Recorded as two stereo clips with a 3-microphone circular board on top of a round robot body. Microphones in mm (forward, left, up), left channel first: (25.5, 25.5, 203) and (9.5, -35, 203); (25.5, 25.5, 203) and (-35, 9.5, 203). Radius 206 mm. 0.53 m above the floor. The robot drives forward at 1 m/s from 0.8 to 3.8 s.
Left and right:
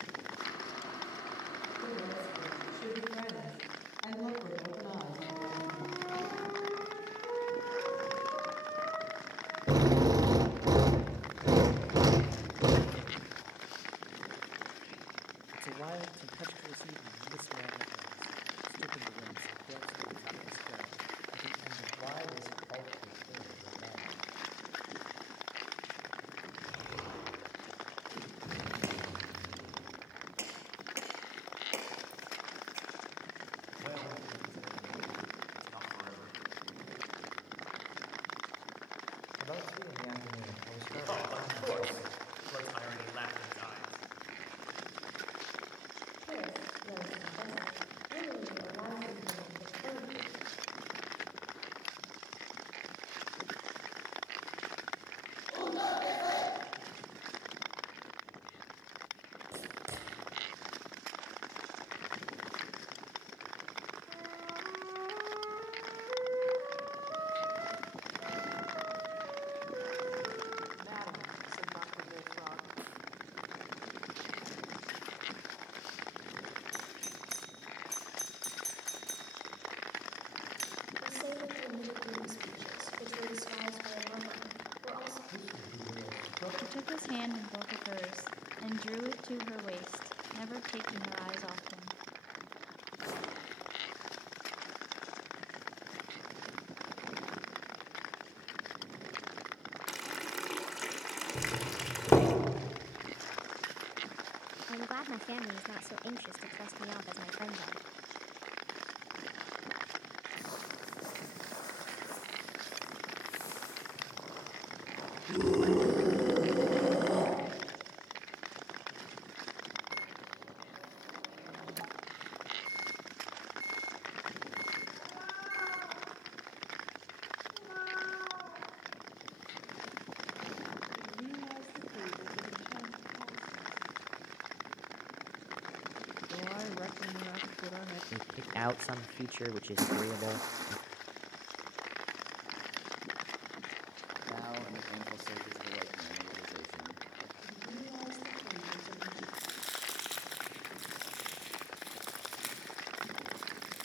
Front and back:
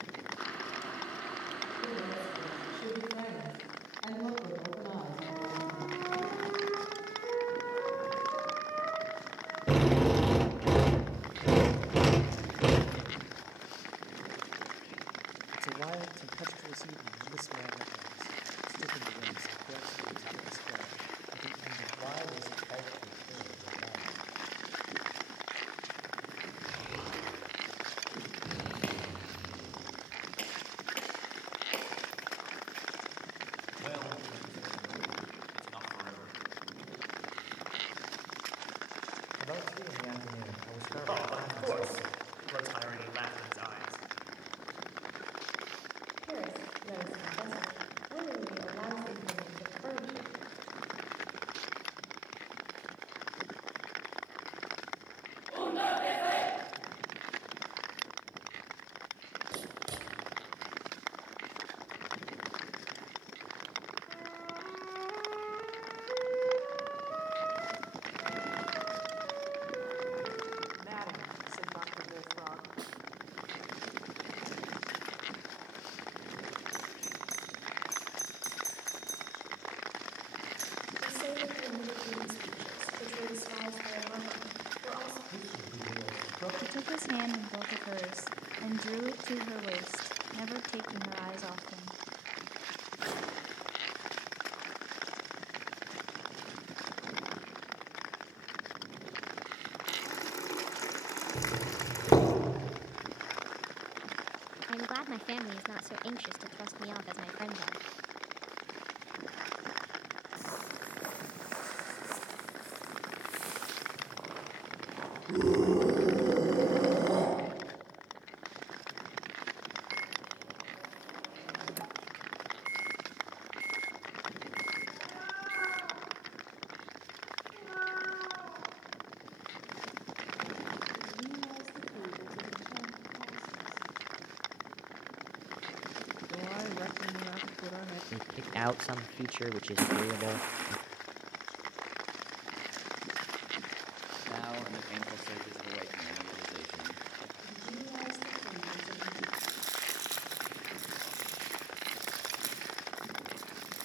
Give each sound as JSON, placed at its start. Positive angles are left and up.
{"t": 0.4, "sound": "boiling", "azimuth_deg": 85, "distance_m": 5.0}
{"t": 1.8, "sound": "a woman speaking", "azimuth_deg": 30, "distance_m": 8.0}
{"t": 5.1, "sound": "a flute", "azimuth_deg": 65, "distance_m": 10.0}
{"t": 9.7, "sound": "a drill", "azimuth_deg": -75, "distance_m": 0.7}
{"t": 15.5, "sound": "a man speaking", "azimuth_deg": -155, "distance_m": 1.6}
{"t": 22.0, "sound": "a man speaking", "azimuth_deg": 50, "distance_m": 4.0}
{"t": 26.7, "sound": "an explosion", "azimuth_deg": 115, "distance_m": 8.0}
{"t": 28.8, "sound": "chopping", "azimuth_deg": -55, "distance_m": 3.5}
{"t": 33.8, "sound": "a man speaking", "azimuth_deg": -70, "distance_m": 5.0}
{"t": 39.4, "sound": "a man speaking", "azimuth_deg": 55, "distance_m": 3.5}
{"t": 41.1, "sound": "a man speaking", "azimuth_deg": 140, "distance_m": 4.5}
{"t": 46.2, "sound": "a woman speaking", "azimuth_deg": 110, "distance_m": 4.0}
{"t": 49.3, "sound": "tapping", "azimuth_deg": -85, "distance_m": 0.9}
{"t": 55.5, "sound": "a shout", "azimuth_deg": 75, "distance_m": 2.0}
{"t": 59.5, "sound": "writing", "azimuth_deg": -155, "distance_m": 3.0}
{"t": 64.1, "sound": "a flute", "azimuth_deg": -65, "distance_m": 1.1}
{"t": 70.8, "sound": "a woman speaking", "azimuth_deg": -120, "distance_m": 2.0}
{"t": 72.8, "sound": "a snare drum", "azimuth_deg": -170, "distance_m": 0.5}
{"t": 76.7, "sound": "a doorbell", "azimuth_deg": -10, "distance_m": 3.0}
{"t": 81.0, "sound": "a woman speaking", "azimuth_deg": -100, "distance_m": 4.5}
{"t": 85.3, "sound": "a man speaking", "azimuth_deg": 75, "distance_m": 3.5}
{"t": 86.6, "sound": "a woman speaking", "azimuth_deg": 145, "distance_m": 1.2}
{"t": 93.0, "sound": "a whoosh", "azimuth_deg": 110, "distance_m": 9.0}
{"t": 99.9, "sound": "a running tap", "azimuth_deg": -20, "distance_m": 2.0}
{"t": 101.3, "sound": "a doorbell", "azimuth_deg": 25, "distance_m": 4.0}
{"t": 104.7, "sound": "a woman speaking", "azimuth_deg": -100, "distance_m": 0.8}
{"t": 110.4, "sound": "footsteps", "azimuth_deg": 65, "distance_m": 1.9}
{"t": 115.3, "sound": "a scream", "azimuth_deg": 165, "distance_m": 8.0}
{"t": 119.9, "sound": "a microwave", "azimuth_deg": -105, "distance_m": 0.8}
{"t": 124.9, "sound": "a cat meowing", "azimuth_deg": 85, "distance_m": 7.5}
{"t": 131.0, "sound": "a woman speaking", "azimuth_deg": 0, "distance_m": 2.0}
{"t": 136.3, "sound": "a woman speaking", "azimuth_deg": 40, "distance_m": 0.9}
{"t": 138.1, "sound": "a man speaking", "azimuth_deg": -110, "distance_m": 0.6}
{"t": 139.8, "sound": "a splash", "azimuth_deg": -110, "distance_m": 1.4}
{"t": 144.3, "sound": "a man speaking", "azimuth_deg": -90, "distance_m": 1.7}
{"t": 147.4, "sound": "a woman speaking", "azimuth_deg": 55, "distance_m": 4.5}
{"t": 149.3, "sound": "chopping", "azimuth_deg": 165, "distance_m": 2.0}